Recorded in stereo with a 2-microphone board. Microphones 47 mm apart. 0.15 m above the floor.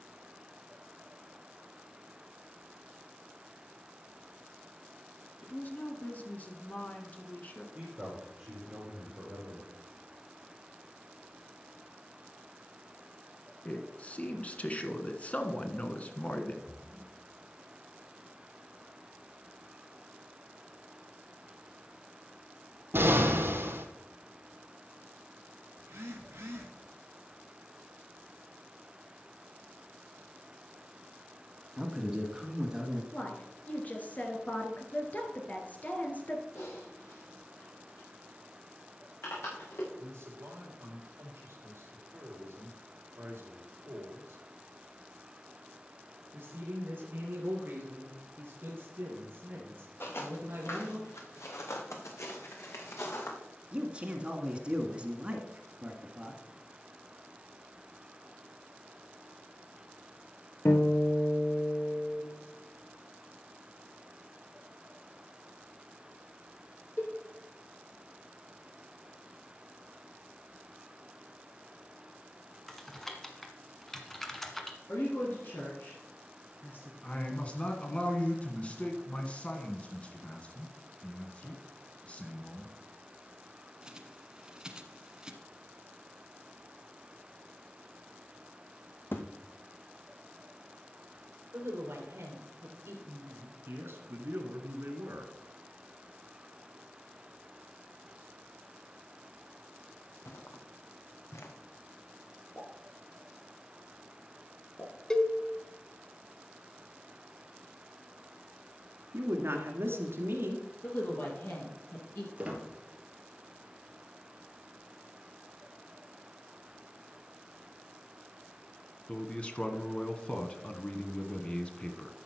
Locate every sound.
5.4 s a woman speaking: 35° left (ahead or behind), 1.6 m
7.8 s a man speaking: 25° right (ahead or behind), 4.5 m
13.7 s a man speaking: 30° left (ahead or behind), 1.3 m
16.7 s a splash: 55° left (ahead or behind), 4.5 m
22.9 s an explosion: 55° right (ahead or behind), 1.3 m
25.8 s a phone buzzing: 50° right (ahead or behind), 3.5 m
31.8 s a man speaking: 5° right (ahead or behind), 1.5 m
33.1 s a woman speaking: 35° left (ahead or behind), 2.5 m
36.5 s typing on a keyboard: 80° left, 5.5 m
40.0 s a man speaking: 50° right (ahead or behind), 4 m
46.3 s a man speaking: 40° right (ahead or behind), 3 m
50.0 s footsteps: 60° left (ahead or behind), 3 m; by 53.4 s 65° left (ahead or behind), 3.5 m
53.7 s a man speaking: 20° right (ahead or behind), 1.3 m
60.6 s a guitar: 70° left (ahead or behind), 2.5 m
67.0 s a cowbell: 80° left, 2 m
72.7 s typing on a keyboard: 10° left (ahead or behind), 1.4 m
74.9 s a woman speaking: 50° left (ahead or behind), 3 m
77.0 s a man speaking: 30° left (ahead or behind), 1.7 m
83.8 s a bird: 15° right (ahead or behind), 1.0 m
89.1 s a thud: 50° left (ahead or behind), 1.3 m
91.5 s a woman speaking: 55° right (ahead or behind), 3.5 m
93.7 s a man speaking: 55° right (ahead or behind), 2.5 m
100.2 s footsteps: 70° left (ahead or behind), 2 m; by 101.6 s 85° left, 2.0 m
102.5 s a pop: 45° left (ahead or behind), 6.5 m
105.1 s a cowbell: 15° left (ahead or behind), 0.6 m
109.1 s a woman speaking: 55° right (ahead or behind), 1.7 m
110.8 s a woman speaking: 65° left (ahead or behind), 4 m
112.4 s a squeak: 25° right (ahead or behind), 2 m
119.1 s a man speaking: 25° left (ahead or behind), 1.1 m